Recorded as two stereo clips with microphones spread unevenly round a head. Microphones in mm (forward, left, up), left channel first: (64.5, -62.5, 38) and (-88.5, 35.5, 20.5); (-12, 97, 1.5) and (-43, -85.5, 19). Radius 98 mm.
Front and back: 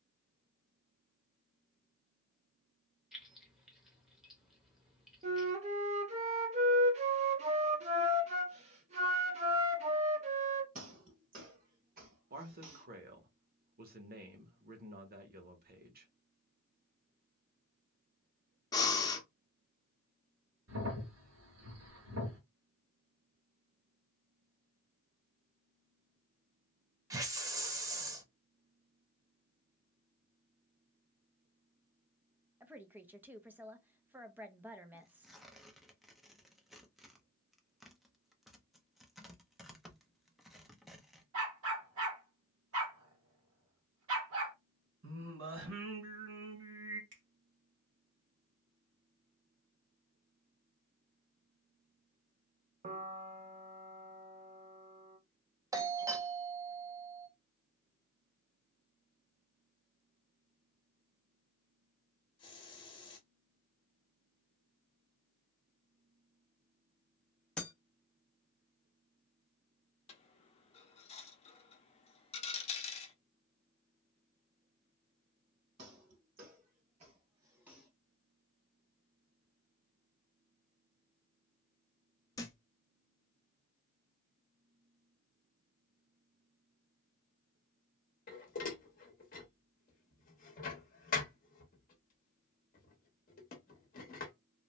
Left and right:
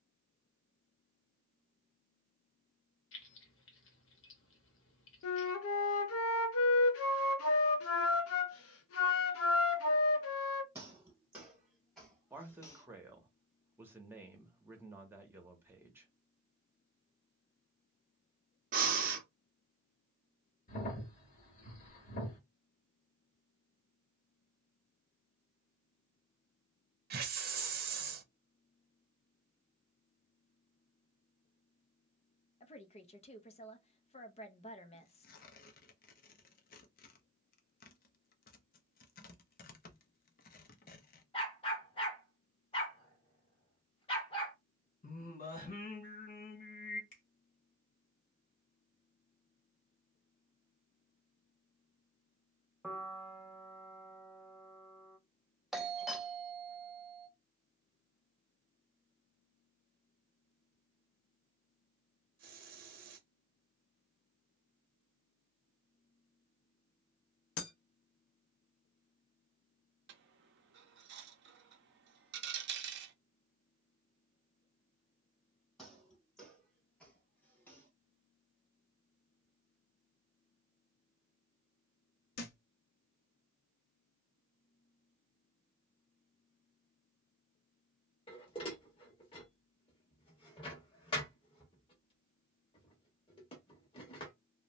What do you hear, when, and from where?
3.1 s keys jangling: 60° left, 0.8 m
5.2 s a flute: 85° left, 0.6 m
10.8 s footsteps: 170° right, 1.6 m; by 12.9 s 145° left, 1.0 m
12.3 s a man speaking: straight behind, 1.0 m
18.7 s breathing: 90° right, 0.6 m
20.7 s a crack: 125° left, 1.2 m
27.1 s a hiss: 140° right, 0.7 m
32.6 s a woman speaking: 80° left, 0.5 m
34.9 s tearing paper: 65° left, 0.5 m
41.3 s a dog barking: 140° left, 1.2 m
45.0 s singing: 120° left, 1.6 m
47.1 s a finger snap: 130° left, 1.5 m
52.8 s a piano: 170° left, 0.5 m
55.7 s a doorbell: 160° left, 0.6 m
62.4 s a hiss: 85° right, 0.8 m
67.6 s breaking glass: 50° left, 0.5 m
70.1 s a dropped coin: 85° right, 0.5 m
75.8 s footsteps: 175° left, 1.6 m; by 77.9 s 15° left, 0.9 m
82.4 s a thud: 35° left, 0.5 m
88.3 s dishes clattering: 15° left, 0.7 m